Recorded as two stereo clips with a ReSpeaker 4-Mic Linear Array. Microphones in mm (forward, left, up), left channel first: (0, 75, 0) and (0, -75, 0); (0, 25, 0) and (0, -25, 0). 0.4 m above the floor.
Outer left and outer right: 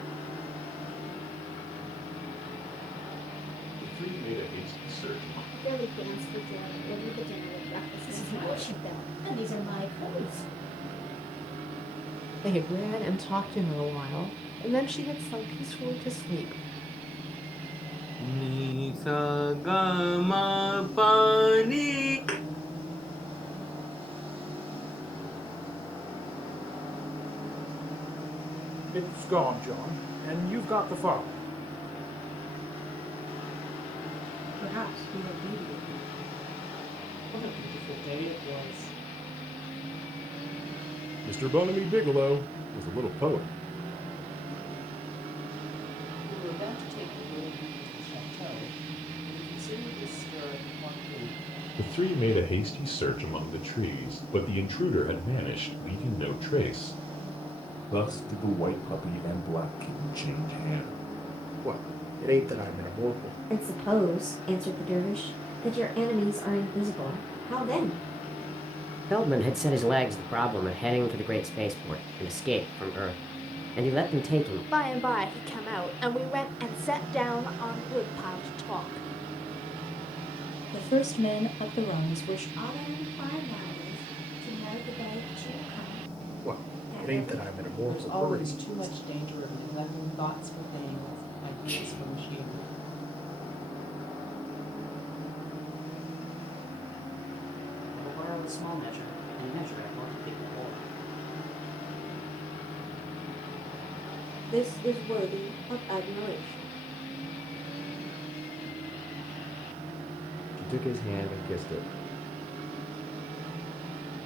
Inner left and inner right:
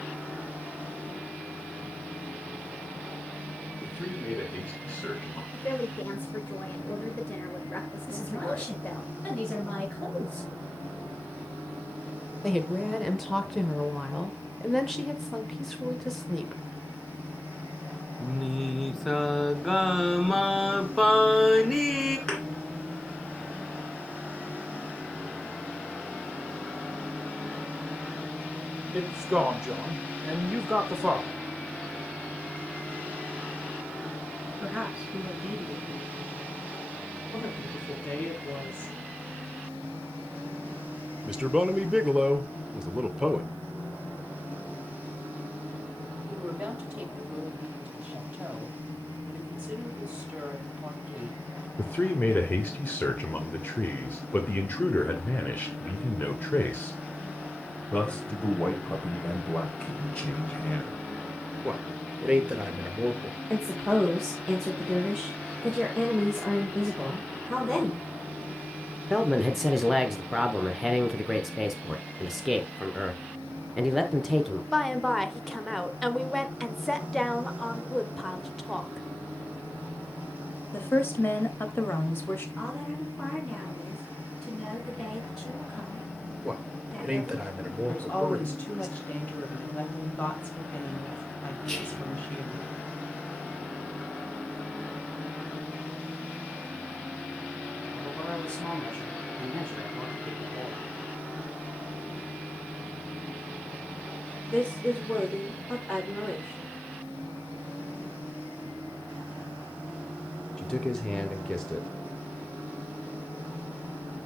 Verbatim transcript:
Free made a hasty search. Very dance for joy and ordered the dinner with breakfast and worship them. And these are my clothes. They had read and talked to her a while, and then she had sunk peacefully to sleep. Ni sa ga ma pa ni. It's gone, John, and you've got the file. Perhaps we will be with you. What a beautiful day it was. Mister Bonamy Bigelow was a little poet. We were about to take the road to the chateau, and we considered this stir at the front gate. The three made a hasty search among the trees, but the intruder had vanished, leaving no trace. Thus did the white puppy and black kitten change hands. What? It ain't that I'm immortal. And suppose, answered the dervish, that your enemies are invisible. How then? Feldman had set his legs the problem of heading for the great spaceport and escape from Earth, and he let them take him. By and by he came out, and we went and sat down on a woodpile to talk. The first men up the rungs wished all their inquired nowadays to know the day that she will come. What? It ain't that I'm an immortal. There's always too much danger of neglecting thoughts for enemies like this from she. A small measure, a measure of what did the whole. This is worthy of admiration. She took his hand and kissed it.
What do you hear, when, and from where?
3.8 s a man speaking: 20° left (ahead or behind), 5 m; by 5.4 s 30° left (ahead or behind), 5 m
5.5 s a woman speaking: 45° left (ahead or behind), 1.2 m
8.1 s a woman speaking: 15° left (ahead or behind), 3.5 m
12.4 s a woman speaking: centre (ahead or behind), 1.2 m
18.2 s singing: centre (ahead or behind), 1.0 m
22.3 s a thud: 10° left (ahead or behind), 3 m
28.9 s a man speaking: 15° right (ahead or behind), 1.3 m
34.6 s a woman speaking: 20° right (ahead or behind), 4.5 m
37.3 s a woman speaking: 35° left (ahead or behind), 3.5 m
41.3 s a man speaking: 15° right (ahead or behind), 0.9 m
46.3 s a woman speaking: 25° right (ahead or behind), 1.8 m
51.8 s a man speaking: 40° left (ahead or behind), 1.1 m
57.9 s a man speaking: 30° left (ahead or behind), 2 m
61.6 s a man speaking: 20° right (ahead or behind), 1.3 m
63.5 s a woman speaking: 5° left (ahead or behind), 1.9 m
69.1 s a man speaking: 5° right (ahead or behind), 0.8 m
74.7 s a woman speaking: centre (ahead or behind), 0.9 m
80.7 s a woman speaking: 50° left (ahead or behind), 1.4 m
82.6 s a woman speaking: 10° left (ahead or behind), 4.5 m
86.4 s a man speaking: 15° right (ahead or behind), 1.7 m
87.9 s a woman speaking: 35° left (ahead or behind), 2.5 m
91.7 s whispering: 10° left (ahead or behind), 1.3 m
98.0 s a man speaking: 20° left (ahead or behind), 4 m
104.5 s a woman speaking: 25° left (ahead or behind), 5 m
110.6 s a man speaking: 10° left (ahead or behind), 0.9 m